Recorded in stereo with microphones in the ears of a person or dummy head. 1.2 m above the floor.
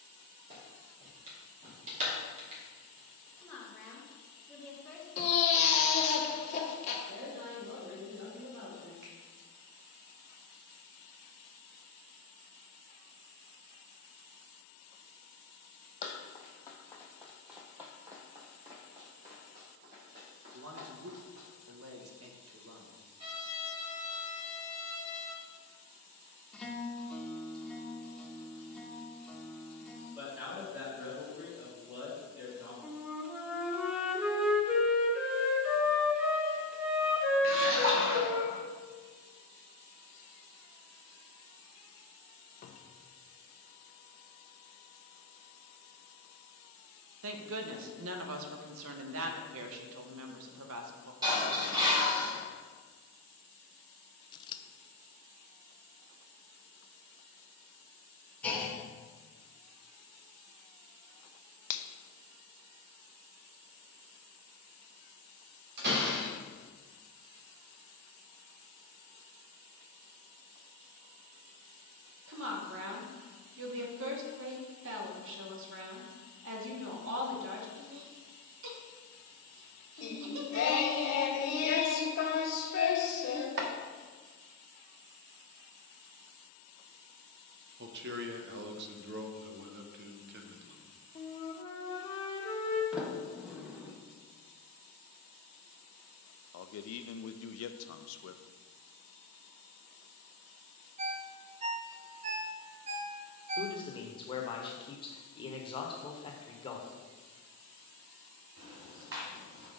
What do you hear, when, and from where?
0.5 s a clap: 40° right (ahead or behind), 2.5 m
3.4 s a woman speaking: 5° left (ahead or behind), 1.5 m
5.2 s a baby crying: 35° left (ahead or behind), 1.4 m
7.1 s a woman speaking: 60° right (ahead or behind), 2.5 m
9.0 s a finger snap: 55° right (ahead or behind), 1.3 m
16.0 s running footsteps: 30° left (ahead or behind), 2 m; by 21.5 s 65° right (ahead or behind), 3.5 m
20.5 s a man speaking: 70° right (ahead or behind), 0.9 m
23.2 s a trumpet: 30° right (ahead or behind), 2.5 m
26.5 s a guitar: 5° left (ahead or behind), 0.7 m
30.1 s a man speaking: 10° right (ahead or behind), 2.5 m
32.8 s a flute: 5° right (ahead or behind), 0.8 m
37.4 s a splash: 60° right (ahead or behind), 0.9 m
42.6 s a cupboard door: 40° left (ahead or behind), 0.7 m
47.2 s a woman speaking: 80° right, 0.8 m
51.2 s dishes clattering: 25° right (ahead or behind), 2.5 m
54.3 s scissors: 20° left (ahead or behind), 0.5 m
58.4 s a clunk: 5° left (ahead or behind), 1.1 m
61.7 s a finger snap: 70° left (ahead or behind), 0.5 m
65.8 s a door slam: 60° right (ahead or behind), 3 m
72.3 s a woman speaking: 75° right (ahead or behind), 1.3 m
77.8 s laughter: 75° right (ahead or behind), 1.3 m
80.0 s singing: 85° left, 1.3 m
83.6 s chopping: 55° right (ahead or behind), 0.6 m
87.8 s a man speaking: 60° right (ahead or behind), 0.8 m
91.2 s a flute: 25° left (ahead or behind), 1.2 m
92.9 s a sliding door: 5° right (ahead or behind), 1.1 m
96.5 s a man speaking: 85° left, 0.5 m
101.0 s a ringtone: 40° right (ahead or behind), 0.6 m
103.6 s a man speaking: 25° left (ahead or behind), 0.9 m
108.6 s ticking: 50° right (ahead or behind), 1.6 m